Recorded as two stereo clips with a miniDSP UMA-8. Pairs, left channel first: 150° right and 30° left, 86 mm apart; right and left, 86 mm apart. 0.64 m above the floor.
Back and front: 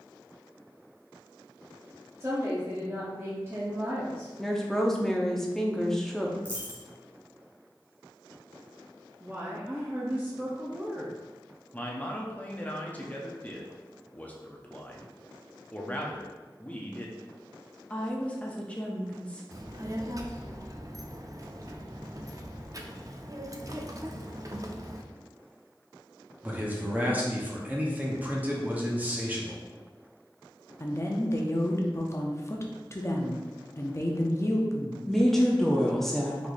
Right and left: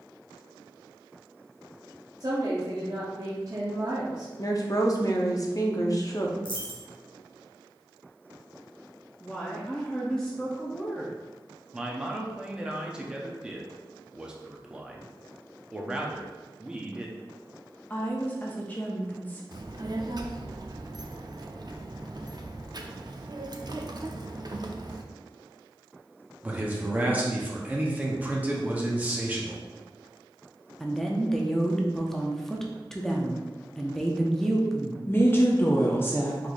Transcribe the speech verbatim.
Some days they did not make ten miles. Nurse Rosemary's fingers shook. Why, I hardly spoke a word. My monoplane and I together did, was the reply. Or rather, we didn't. I was as a gem considered. But his veracity for anything printed was insatiable. And then they yode both on foot to them, and bade them yield them. Major Doyle sat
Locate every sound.
2.2 s a woman speaking: 75° left, 0.9 m
4.4 s a woman speaking: 65° right, 0.7 m
6.5 s a dropped coin: 75° right, 1.5 m
9.2 s a woman speaking: 15° right, 0.8 m
11.7 s a man speaking: 160° left, 0.7 m
17.9 s a woman speaking: 100° right, 0.6 m
19.5 s a child speaking: 70° left, 0.6 m
26.4 s a man speaking: 60° left, 0.9 m
30.8 s a woman speaking: 175° right, 0.7 m
35.1 s a woman speaking: 70° right, 0.6 m